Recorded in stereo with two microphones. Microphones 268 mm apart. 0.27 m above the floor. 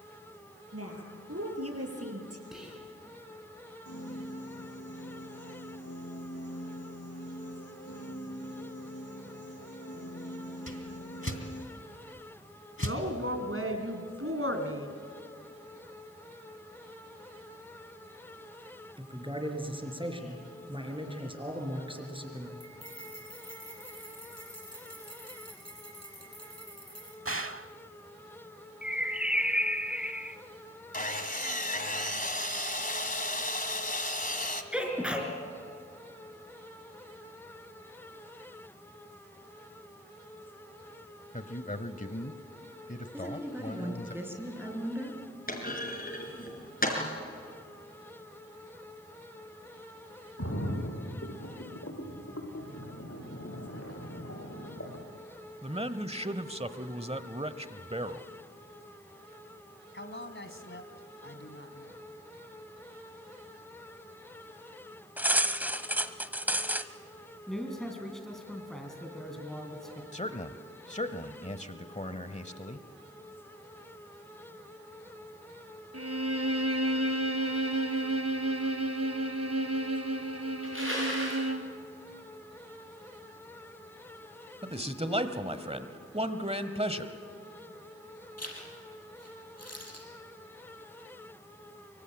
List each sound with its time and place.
0.7 s a woman speaking: 65° right (ahead or behind), 6 m; by 2.4 s 70° right (ahead or behind), 5 m
2.5 s whispering: centre (ahead or behind), 3.5 m
3.9 s a piano: 70° left (ahead or behind), 4.5 m
10.7 s a whoosh: 55° left (ahead or behind), 2.5 m
12.8 s a woman speaking: 60° right (ahead or behind), 3 m
19.0 s a man speaking: 20° right (ahead or behind), 4.5 m
22.6 s cutlery clinking: 80° right, 5.5 m
27.2 s a gunshot: 60° right (ahead or behind), 0.7 m
28.8 s a bird: 5° right (ahead or behind), 1.2 m
30.9 s sawing: 35° left (ahead or behind), 1.6 m
34.7 s a sneeze: 5° right (ahead or behind), 3.5 m
41.3 s a man speaking: 30° left (ahead or behind), 1.0 m
43.1 s a woman speaking: 10° right (ahead or behind), 4.5 m
45.5 s a clunk: 35° left (ahead or behind), 5 m
50.4 s a splash: 65° left (ahead or behind), 4.5 m
55.6 s a man speaking: 25° right (ahead or behind), 0.9 m
59.9 s a man speaking: 50° left (ahead or behind), 2.5 m
65.2 s cutlery clinking: 5° right (ahead or behind), 1.0 m
67.5 s a man speaking: centre (ahead or behind), 3 m
70.1 s a man speaking: 25° left (ahead or behind), 1.0 m
75.9 s a violin: 75° right (ahead or behind), 1.8 m
80.6 s crushing: 55° right (ahead or behind), 6.5 m
84.6 s a man speaking: 25° right (ahead or behind), 1.5 m
88.4 s a zipper: 75° left (ahead or behind), 5.5 m